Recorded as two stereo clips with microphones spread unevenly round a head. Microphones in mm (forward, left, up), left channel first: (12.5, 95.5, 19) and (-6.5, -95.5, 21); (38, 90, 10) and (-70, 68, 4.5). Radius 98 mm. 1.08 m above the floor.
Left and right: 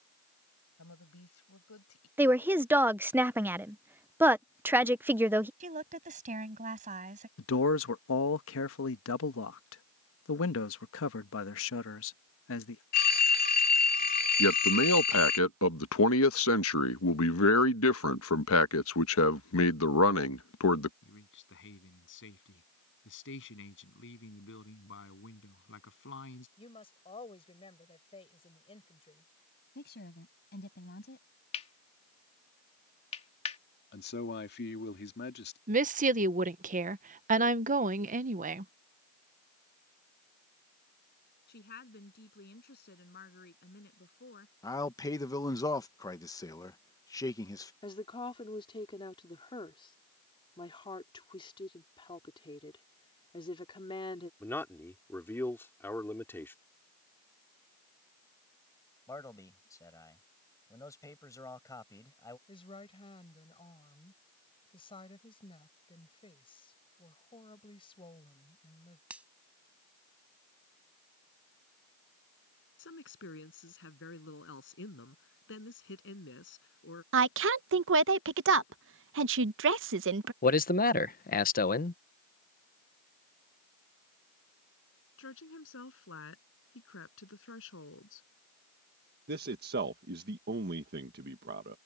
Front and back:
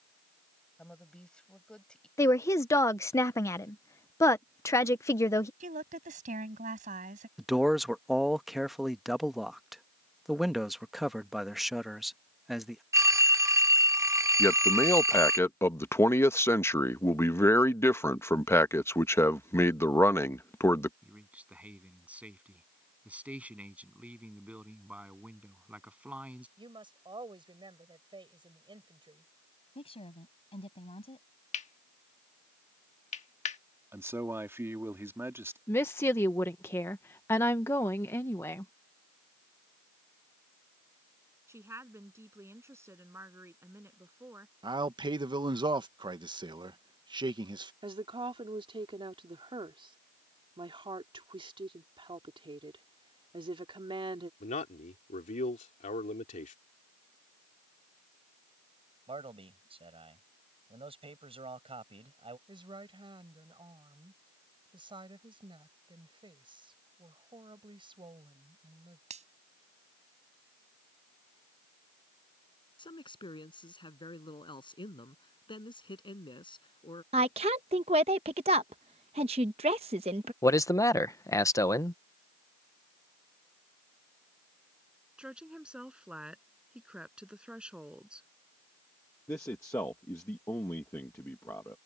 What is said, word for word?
Some of the beasts were good to eat. They were his dogs snapping at him. But, tragic figure though he looked at the staring glass eyes. The doors were all carefully double locked. The windows were covered by their shutters as the... Yet the mail packet of the twentieth century will be very different from packets which have made the running toward the... He reached the haven in safety, the station agent leaving the building by a window like a flying... You must always remember that fate is in the infantry. Make sure of it, and if they want it... And so I fear will His Majesty... Miss Celia wouldn't care, and I'm going anyway. She had been deeply interested in Marguerite a minute before. I'll pay the villains off, cried the sailor, shaking his... As the coffin was taken out to the hearth, my heart twisted and palpitated, as if a command had... Monotony reveals our limitation. Bartleby, said I, when those papers are all copied, I... His right hand and arm, the side of his neck and face were horribly swollen and livid. Some experiences have very little else in them than this hit and miss, or... I can't think where they pick it up, and she dresses in... What is the matter? Asked Owen. Stretching himself flat, he crept to the thresholds. This itself is the only thing to be proud of.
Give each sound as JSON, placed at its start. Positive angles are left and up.
{"t": 0.8, "sound": "a woman speaking", "azimuth_deg": 95}
{"t": 2.2, "sound": "a woman speaking", "azimuth_deg": -25}
{"t": 5.6, "sound": "a woman speaking", "azimuth_deg": -150}
{"t": 7.4, "sound": "a man speaking", "azimuth_deg": 105}
{"t": 12.9, "sound": "a phone ringing", "azimuth_deg": 130}
{"t": 14.4, "sound": "a man speaking", "azimuth_deg": 80}
{"t": 21.0, "sound": "a man speaking", "azimuth_deg": 115}
{"t": 26.6, "sound": "a woman speaking", "azimuth_deg": 150}
{"t": 29.8, "sound": "a woman speaking", "azimuth_deg": 45}
{"t": 31.5, "sound": "cutlery clinking", "azimuth_deg": 25}
{"t": 33.9, "sound": "a man speaking", "azimuth_deg": 125}
{"t": 35.7, "sound": "a woman speaking", "azimuth_deg": -60}
{"t": 41.5, "sound": "a woman speaking", "azimuth_deg": 125}
{"t": 44.6, "sound": "a man speaking", "azimuth_deg": 155}
{"t": 47.8, "sound": "a woman speaking", "azimuth_deg": 150}
{"t": 54.4, "sound": "a man speaking", "azimuth_deg": 5}
{"t": 59.1, "sound": "a man speaking", "azimuth_deg": 160}
{"t": 62.5, "sound": "a woman speaking", "azimuth_deg": 150}
{"t": 69.1, "sound": "a finger snap", "azimuth_deg": 180}
{"t": 72.8, "sound": "a man speaking", "azimuth_deg": 55}
{"t": 77.1, "sound": "a woman speaking", "azimuth_deg": -120}
{"t": 80.4, "sound": "a man speaking", "azimuth_deg": 65}
{"t": 85.2, "sound": "a woman speaking", "azimuth_deg": 110}
{"t": 89.3, "sound": "a man speaking", "azimuth_deg": -65}